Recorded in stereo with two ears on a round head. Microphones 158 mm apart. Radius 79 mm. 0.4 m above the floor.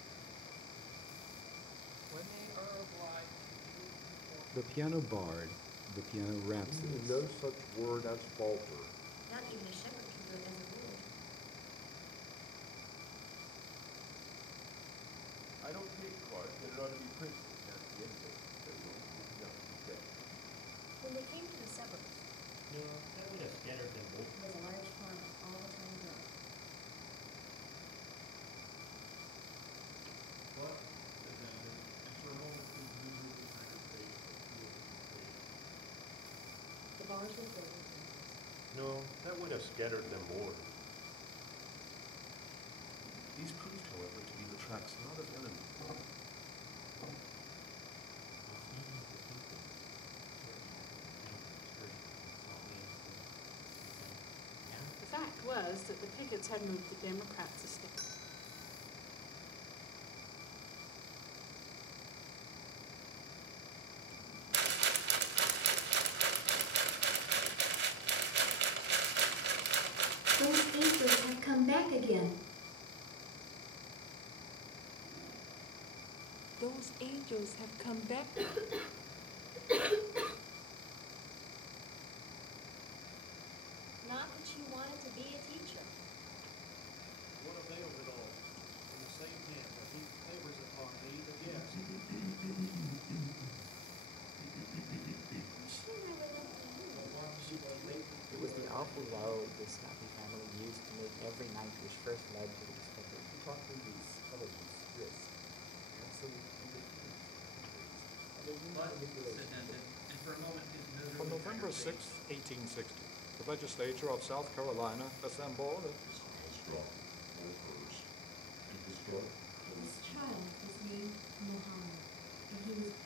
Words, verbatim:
When they are obliged to do the piano bard, the piano rhapsodist. No such word as falter. Not even a shepherd can do it as a rule. I don't take cards, and it ought to be princes, not the infant. When they came to the suburbs, no, that would have scattered them both. There was a large farm of all the time growth. But, said Denver, and Sir Holmes could move the kind of face of two of the The barns were filled with animals. No, that would have scattered them more. These proved, however, to be the tracks not of enemies. The fact was that the pickets had moved the Democrats a step. Those papers have come back again. Those angels have come back. Not that you wanted to be a teacher. What availed it all? In the same hand, I heap favors upon thee, the guest. She never left you. It was the awful vow this happy family used to make every night which first led to the discovery. He taught me these elements, this, and some But, and for a moment, on November sixth, eighteen sixty, the legislature of South Carolina assembled. His construct workers to construct. This child was named Muhammad, and he was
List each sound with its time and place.
2.1 s a man speaking: 30° right (ahead or behind), 1.4 m; by 4.4 s 40° right (ahead or behind), 4 m
4.5 s a man speaking: 10° right (ahead or behind), 0.8 m
6.7 s a man speaking: 15° left (ahead or behind), 1.1 m
9.3 s a woman speaking: 75° left (ahead or behind), 5 m
15.6 s a man speaking: 15° right (ahead or behind), 1.9 m
21.0 s a woman speaking: 15° right (ahead or behind), 2.0 m
22.7 s a man speaking: 40° right (ahead or behind), 5.5 m
24.4 s a woman speaking: 5° right (ahead or behind), 9 m
30.6 s a man speaking: 60° right (ahead or behind), 5 m
37.0 s a woman speaking: 35° right (ahead or behind), 4 m
38.7 s a man speaking: 30° right (ahead or behind), 2 m
43.4 s a man speaking: centre (ahead or behind), 3.5 m
45.7 s a crack: 25° left (ahead or behind), 7 m
48.5 s a man speaking: 45° left (ahead or behind), 4.5 m
55.0 s a woman speaking: 20° left (ahead or behind), 2.0 m
58.0 s a bell: centre (ahead or behind), 4.5 m
64.5 s a rattle: 65° right (ahead or behind), 2.5 m
70.4 s a woman speaking: 75° right (ahead or behind), 5.5 m
76.6 s a woman speaking: 30° left (ahead or behind), 1.2 m
78.3 s a cough: 5° right (ahead or behind), 1.5 m
84.0 s a woman speaking: 35° right (ahead or behind), 3 m
87.4 s a man speaking: 30° left (ahead or behind), 3.5 m
91.4 s a cough: 15° left (ahead or behind), 6.5 m
95.5 s a woman speaking: 50° right (ahead or behind), 1.9 m
96.9 s a man speaking: 55° right (ahead or behind), 5.5 m
98.3 s a man speaking: 20° right (ahead or behind), 1.3 m
103.3 s a man speaking: 10° right (ahead or behind), 2 m
108.7 s a man speaking: 60° right (ahead or behind), 5.5 m
111.2 s a man speaking: centre (ahead or behind), 1.2 m
116.1 s a man speaking: 75° right (ahead or behind), 7 m
119.8 s a woman speaking: 65° right (ahead or behind), 5.5 m